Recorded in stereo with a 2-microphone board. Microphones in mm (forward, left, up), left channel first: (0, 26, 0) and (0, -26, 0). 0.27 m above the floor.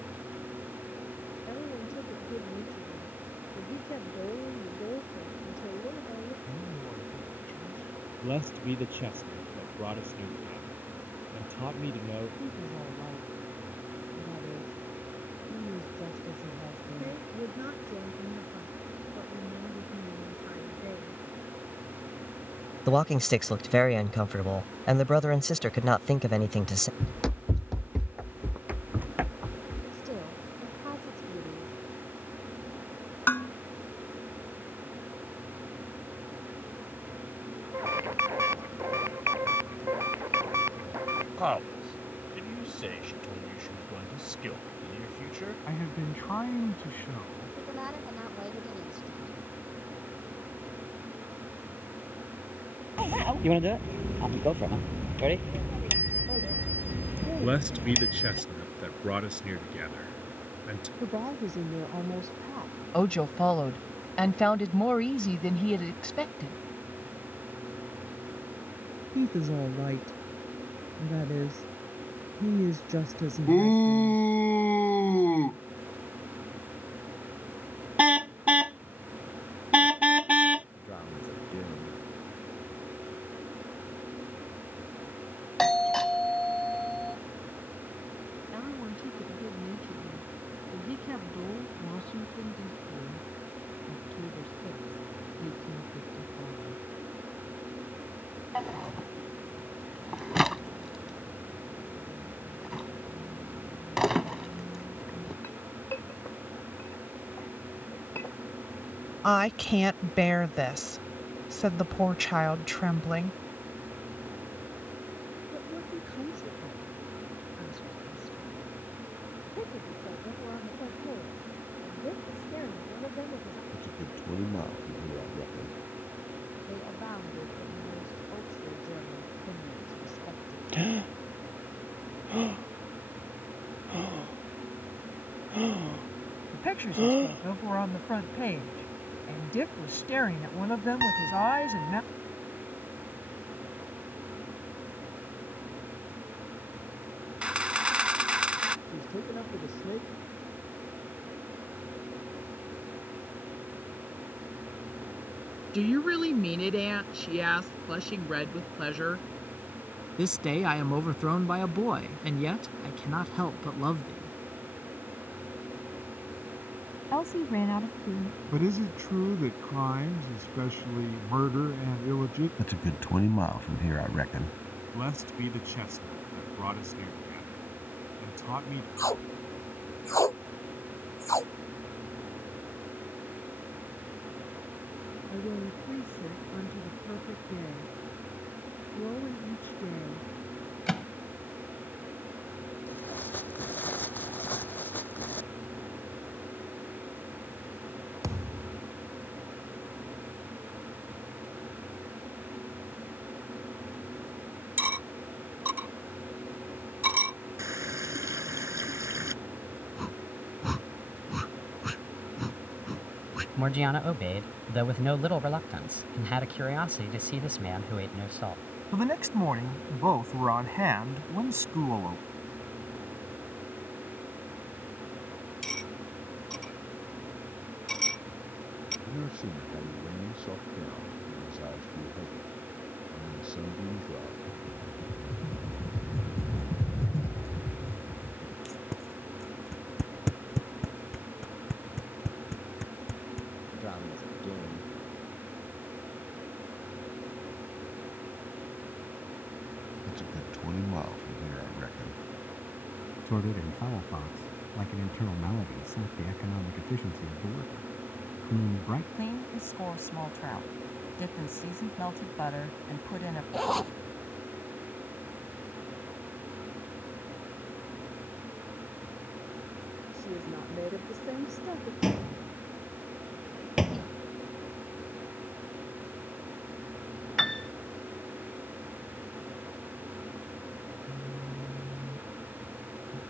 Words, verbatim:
Oh, take a good nutrient. If you kept going, you go for it until one day. Oh, I get the drift. Blessed be the chestnut that brought us Newfound, and taught me to know He was all right. That is, he is just as he has been. Hank would not join in the fight, but remained with me the entire day. The walking sticks looked very uncomfortable, and the brother and sister could not think of anything to say. Still, it has its beauties. Hollis, did you say she told you she was going to skill me in the near future? I have been trying to show. But the latter had not waited an instant. You want to do it? Um, go for it, man. Ready? Blessed be the chestnut that brought us near together. And the bag was in there almost packed. Ojo followed, and found it more easy than he had expected. Keith is all right. That is, he is just as he has been. Drums of doom. Everyone took it good-naturedly, but he kept Dole, Washington, D C October sixth, eighteen fifty-five. I can't bear this, said the poor child, trembling. But what becomes of her? Asked Esther. Picketed so over on the front porch, and Vic is staring at one of them with his eyes. It's a good twenty miles from here, I reckon. They abounded in the most ultra-German opinions, respectively. The pictures he spoke of were on the front page, and Dick was staring at one of them with his eyes and mouth. She's taken up with a snake. Do you really mean it, Aunt? She asked, flushing red with pleasure. This day I am overthrown by a boy, and yet I cannot help but love thee. Elsie ran out of the room. But is it true that crimes, especially murder and illegitimate... That's a good twenty miles from here, I reckon. Blessed be the chestnut that brought us near together, and taught me to... I will increase it unto the perfect day. Grow in each day. Morgiana obeyed, though with no little reluctance, and had a curiosity to see this man who ate no salt. So the next morning, both were on hand when school opened. But no sooner had he lain himself down than his eyes grew heavy, and when the sunbeam dropped, the drums of doom. That's a good twenty miles from here, I reckon. Sordid and foul thoughts, like an internal malady, sap the economic efficiency of the worker. Clean, bright. Clean and score small trout, dip in seasoned melted butter, and put in a... She is not made of the same stuff.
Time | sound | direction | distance
1.5 | a woman speaking | 65° left (ahead or behind) | ?
6.5 | a man speaking | 25° left (ahead or behind) | ?
8.2 | a man speaking | 40° right (ahead or behind) | ?
12.4 | a woman speaking | 10° right (ahead or behind) | ?
17.0 | a woman speaking | 65° right (ahead or behind) | ?
22.9 | a man speaking | 5° left (ahead or behind) | ?
27.0 | running footsteps | 25° left (ahead or behind) | ?
29.9 | a woman speaking | 75° right (ahead or behind) | ?
33.3 | dishes clattering | 40° left (ahead or behind) | ?
37.7 | an alarm | 60° right (ahead or behind) | ?
41.4 | a man speaking | 20° right (ahead or behind) | ?
45.7 | a man speaking | 35° left (ahead or behind) | ?
47.6 | a woman speaking | 20° right (ahead or behind) | ?
53.0 | a bicycle bell | 40° right (ahead or behind) | ?
57.4 | a man speaking | 20° right (ahead or behind) | ?
61.0 | a woman speaking | 75° right (ahead or behind) | ?
62.9 | a woman speaking | 20° left (ahead or behind) | ?
69.2 | a woman speaking | 75° right (ahead or behind) | ?
73.5 | a shout | 35° left (ahead or behind) | ?
78.0 | a car horn | 25° right (ahead or behind) | ?
80.8 | a man speaking | 40° left (ahead or behind) | ?
85.6 | a doorbell | 10° left (ahead or behind) | ?
88.5 | a woman speaking | 30° right (ahead or behind) | ?
91.8 | a woman speaking | 25° left (ahead or behind) | ?
98.5 | a drawer | 10° right (ahead or behind) | ?
105.4 | a clink | 50° left (ahead or behind) | ?
109.2 | a woman speaking | 5° right (ahead or behind) | ?
115.5 | a woman speaking | 10° right (ahead or behind) | ?
119.5 | a woman speaking | 65° left (ahead or behind) | ?
123.7 | a man speaking | 45° left (ahead or behind) | ?
126.7 | a woman speaking | 65° left (ahead or behind) | ?
130.7 | a gasp | 35° right (ahead or behind) | ?
136.5 | a woman speaking | 40° left (ahead or behind) | ?
141.0 | a piano | 65° right (ahead or behind) | ?
147.4 | a camera shutter | 20° right (ahead or behind) | ?
148.9 | a man speaking | 60° left (ahead or behind) | ?
155.7 | a woman speaking | 10° right (ahead or behind) | ?
160.2 | a man speaking | 15° right (ahead or behind) | ?
167.1 | a woman speaking | 55° left (ahead or behind) | ?
168.5 | a man speaking | 60° right (ahead or behind) | ?
172.6 | a man speaking | 45° left (ahead or behind) | ?
174.9 | a man speaking | 60° right (ahead or behind) | ?
179.0 | tape being pulled | 75° left (ahead or behind) | ?
185.3 | a woman speaking | 40° left (ahead or behind) | ?
190.9 | a microwave | 10° left (ahead or behind) | ?
192.9 | tearing paper | 35° left (ahead or behind) | ?
198.2 | a thud | 85° right | ?
204.8 | cutlery clinking | 40° right (ahead or behind) | ?
207.6 | a running tap | 65° right (ahead or behind) | ?
210.0 | a whoosh | centre (ahead or behind) | ?
213.6 | a man speaking | 30° right (ahead or behind) | ?
218.9 | a man speaking | 50° right (ahead or behind) | ?
225.6 | cutlery clinking | 10° left (ahead or behind) | ?
229.1 | a man speaking | 20° right (ahead or behind) | ?
234.5 | a rattle | 65° left (ahead or behind) | ?
238.7 | tape being pulled | 5° left (ahead or behind) | ?
243.7 | a man speaking | 25° left (ahead or behind) | ?
250.1 | a man speaking | 15° right (ahead or behind) | ?
253.3 | a man speaking | 50° left (ahead or behind) | ?
259.1 | a woman speaking | 45° left (ahead or behind) | ?
263.5 | a zipper | centre (ahead or behind) | ?
270.1 | a woman speaking | 65° right (ahead or behind) | ?
272.0 | a door slam | 10° right (ahead or behind) | ?
277.4 | a piano | 10° left (ahead or behind) | ?
280.9 | a phone buzzing | 85° right | ?